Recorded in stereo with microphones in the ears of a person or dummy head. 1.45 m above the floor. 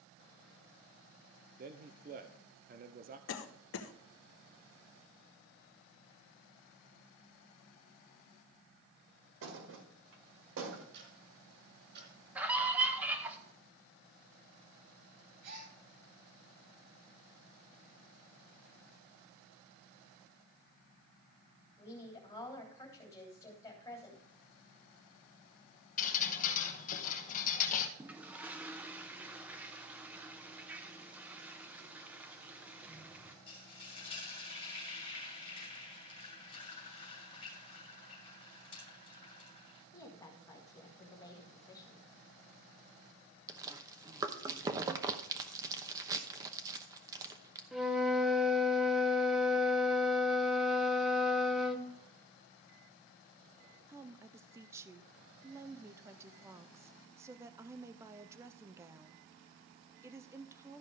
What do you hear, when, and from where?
1.6 s a man speaking: 40° right (ahead or behind), 0.6 m
3.3 s a cough: 80° left, 0.9 m
9.4 s a thud: 60° right (ahead or behind), 2.0 m
10.9 s ticking: 55° right (ahead or behind), 3 m
12.3 s a scream: 10° right (ahead or behind), 1.5 m
15.4 s a gasp: 65° right (ahead or behind), 3.5 m
21.8 s a woman speaking: 20° left (ahead or behind), 3 m
26.0 s dripping: 45° left (ahead or behind), 1.1 m
28.0 s a toilet flushing: 5° right (ahead or behind), 0.6 m
33.5 s frying: 30° left (ahead or behind), 2.5 m
39.9 s a woman speaking: 20° left (ahead or behind), 1.5 m
43.5 s chewing: 15° right (ahead or behind), 0.9 m
47.7 s a flute: centre (ahead or behind), 0.8 m
53.9 s a woman speaking: 15° right (ahead or behind), 0.6 m